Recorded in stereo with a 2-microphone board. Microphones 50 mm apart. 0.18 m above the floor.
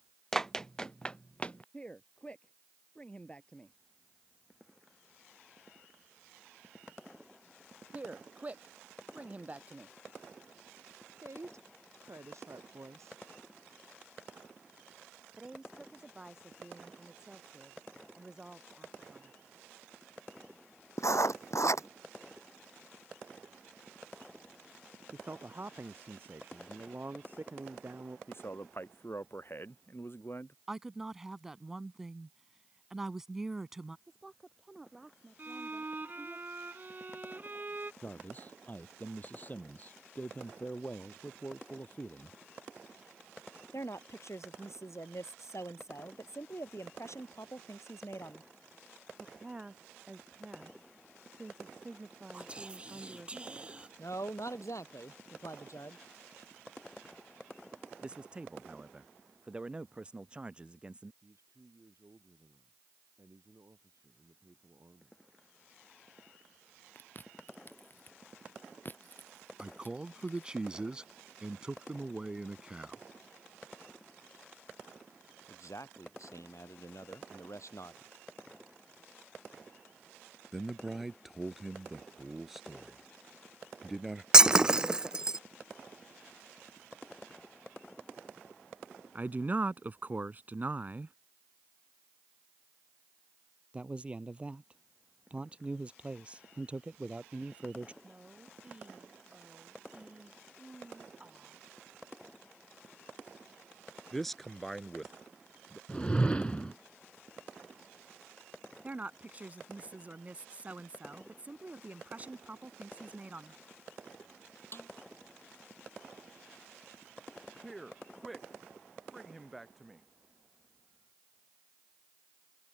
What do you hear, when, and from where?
0.3 s running footsteps: 5° left (ahead or behind); by 1.6 s 25° left (ahead or behind)
1.7 s a man speaking: 25° left (ahead or behind)
7.9 s a man speaking: 30° right (ahead or behind)
11.2 s a woman speaking: 65° right (ahead or behind)
15.4 s a woman speaking: 10° right (ahead or behind)
21.0 s writing: 75° left (ahead or behind)
25.1 s a man speaking: 40° right (ahead or behind)
28.3 s a man speaking: 50° left (ahead or behind)
30.7 s a woman speaking: 5° right (ahead or behind)
34.1 s a woman speaking: centre (ahead or behind)
35.4 s a violin: 40° right (ahead or behind)
38.0 s a man speaking: 35° left (ahead or behind)
43.7 s a woman speaking: 70° left (ahead or behind)
49.2 s a woman speaking: 15° right (ahead or behind)
52.3 s whispering: 25° right (ahead or behind)
54.0 s a man speaking: 80° left
58.0 s a man speaking: 20° right (ahead or behind)
61.2 s a man speaking: 65° right (ahead or behind)
67.0 s chewing: 45° left (ahead or behind)
69.6 s a man speaking: 20° right (ahead or behind)
75.5 s a man speaking: 75° left (ahead or behind)
80.5 s a man speaking: 5° right (ahead or behind)
84.3 s breaking glass: 15° right (ahead or behind)
89.2 s a man speaking: 35° right (ahead or behind)
93.7 s a man speaking: 25° right (ahead or behind)
98.0 s a woman speaking: 20° right (ahead or behind)
104.1 s a man speaking: centre (ahead or behind)
105.9 s a whoosh: 25° left (ahead or behind)
108.8 s a woman speaking: 30° right (ahead or behind)
114.7 s a snare drum: 50° left (ahead or behind)
117.6 s a man speaking: centre (ahead or behind)